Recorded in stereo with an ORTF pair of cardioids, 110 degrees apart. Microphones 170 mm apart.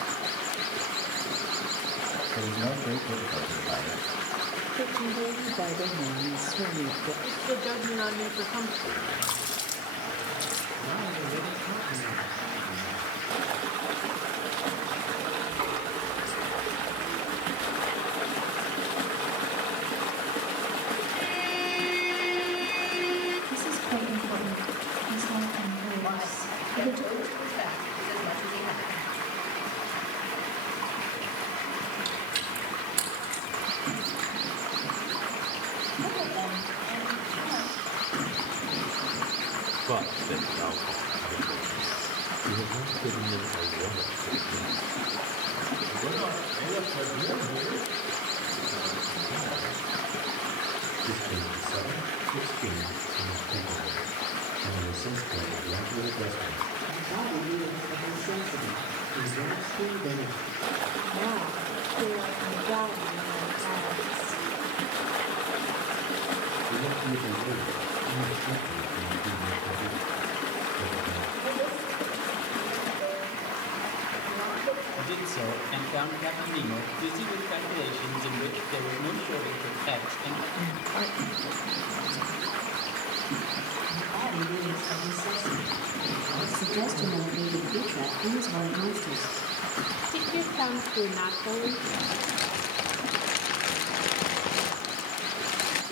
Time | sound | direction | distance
2.4 | a man speaking | straight ahead | 2 m
4.8 | a woman speaking | 20° right | 1.3 m
7.2 | a woman speaking | 5° right | 1.7 m
8.8 | a running tap | 30° left | 1.3 m
10.8 | a man speaking | 45° right | 5 m
15.5 | knocking | 40° right | 4 m
21.1 | a violin | straight ahead | 1.1 m
23.5 | a woman speaking | 60° right | 5 m
26.0 | a man speaking | 70° left | 3 m
32.0 | chewing | 65° right | 6.5 m
36.0 | a woman speaking | 50° right | 4 m
39.9 | a man speaking | 40° right | 1.6 m
45.9 | a man speaking | 35° right | 3 m
51.1 | a man speaking | 55° right | 7.5 m
56.9 | a man speaking | 60° right | 5.5 m
61.0 | a woman speaking | 45° right | 2 m
66.7 | a man speaking | 55° right | 7.5 m
71.3 | a woman speaking | 65° right | 8 m
75.0 | a man speaking | 45° left | 2 m
80.6 | a woman speaking | 50° left | 1.9 m
83.9 | a man speaking | 50° right | 4 m
86.5 | a woman speaking | 65° right | 4 m
90.1 | a woman speaking | 35° left | 1.5 m
91.9 | crumpling | 60° left | 0.7 m